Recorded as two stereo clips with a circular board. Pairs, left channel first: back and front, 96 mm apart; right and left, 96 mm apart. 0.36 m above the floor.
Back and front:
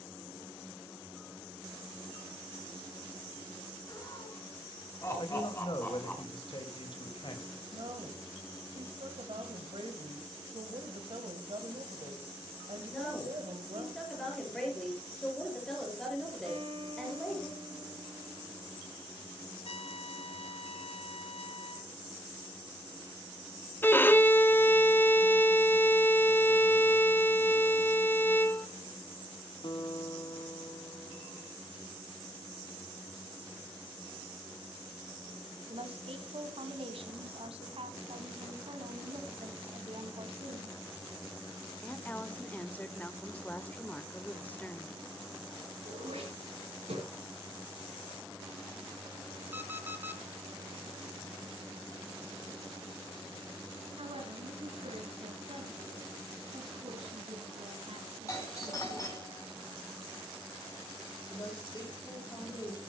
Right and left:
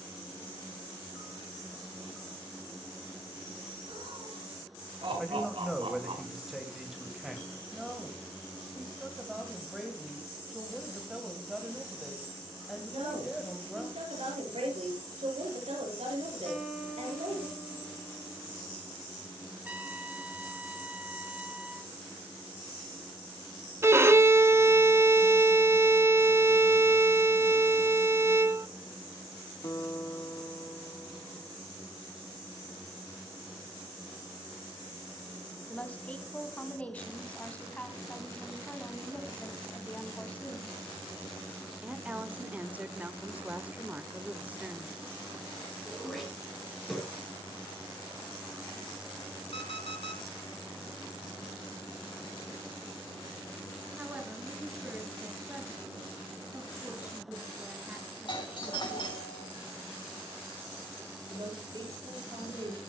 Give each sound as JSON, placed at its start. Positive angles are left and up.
{"t": 3.9, "sound": "laughter", "azimuth_deg": 125, "distance_m": 7.5}
{"t": 5.2, "sound": "a man speaking", "azimuth_deg": 175, "distance_m": 2.0}
{"t": 7.7, "sound": "a woman speaking", "azimuth_deg": 5, "distance_m": 1.8}
{"t": 12.9, "sound": "a woman speaking", "azimuth_deg": 95, "distance_m": 7.5}
{"t": 16.5, "sound": "a guitar", "azimuth_deg": 0, "distance_m": 4.0}
{"t": 19.6, "sound": "a trumpet", "azimuth_deg": 165, "distance_m": 0.7}
{"t": 23.8, "sound": "a violin", "azimuth_deg": 130, "distance_m": 0.7}
{"t": 29.6, "sound": "a guitar", "azimuth_deg": -145, "distance_m": 0.8}
{"t": 35.7, "sound": "a woman speaking", "azimuth_deg": -15, "distance_m": 2.5}
{"t": 41.8, "sound": "a woman speaking", "azimuth_deg": 135, "distance_m": 0.9}
{"t": 45.9, "sound": "throat clearing", "azimuth_deg": 0, "distance_m": 6.5}
{"t": 49.5, "sound": "an alarm clock", "azimuth_deg": -70, "distance_m": 1.4}
{"t": 54.0, "sound": "a woman speaking", "azimuth_deg": 15, "distance_m": 4.5}
{"t": 58.3, "sound": "a doorbell", "azimuth_deg": -125, "distance_m": 4.5}
{"t": 61.3, "sound": "a woman speaking", "azimuth_deg": 125, "distance_m": 7.5}